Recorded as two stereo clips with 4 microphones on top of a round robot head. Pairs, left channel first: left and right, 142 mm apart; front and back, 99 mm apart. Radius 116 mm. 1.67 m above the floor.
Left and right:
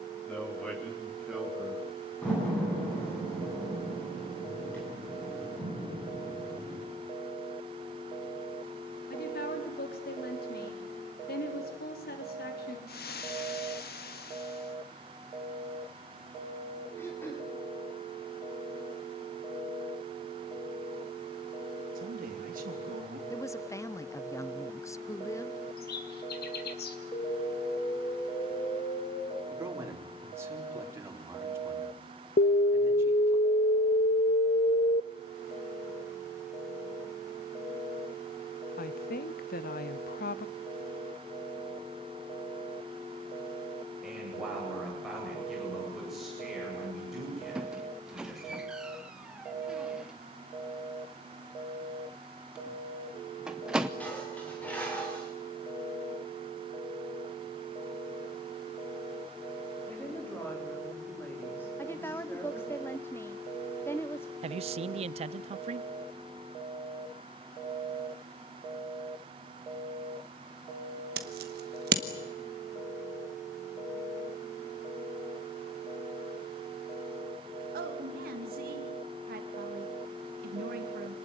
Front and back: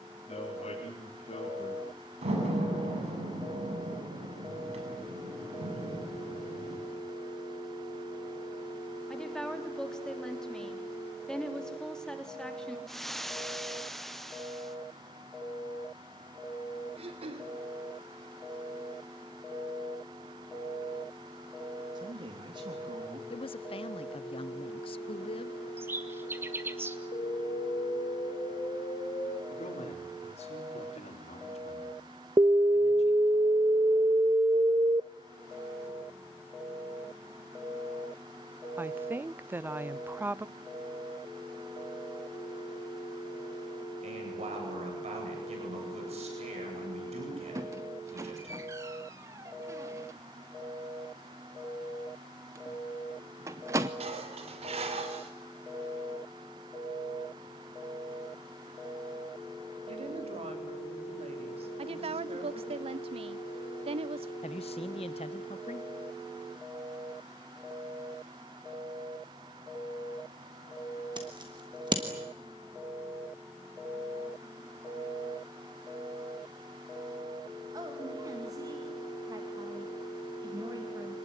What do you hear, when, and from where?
0.3 s a man speaking: 10° left, 4 m; by 1.9 s 10° right, 3 m
2.2 s a door slam: 170° left, 8.5 m
9.1 s a woman speaking: 85° left, 3.5 m
12.9 s frying: 90° left, 1.5 m
17.0 s throat clearing: 170° left, 3 m
21.9 s a man speaking: 125° right, 3.5 m
23.3 s a woman speaking: 20° left, 0.8 m
25.8 s a bird: 115° left, 1.7 m
27.1 s an alarm: 35° left, 3 m
29.5 s a man speaking: 20° right, 4 m
32.4 s an alarm: 125° left, 0.5 m
38.8 s a woman speaking: 110° left, 0.7 m
44.0 s a man speaking: straight behind, 9 m
47.5 s a squeak: 170° right, 0.6 m
54.0 s dishes clattering: 170° left, 3.5 m
59.9 s a woman speaking: 170° left, 4.5 m
61.8 s a woman speaking: 170° left, 0.7 m
64.4 s a man speaking: 45° right, 0.6 m
71.2 s scissors: 110° right, 1.2 m
77.7 s a woman speaking: 115° right, 2.5 m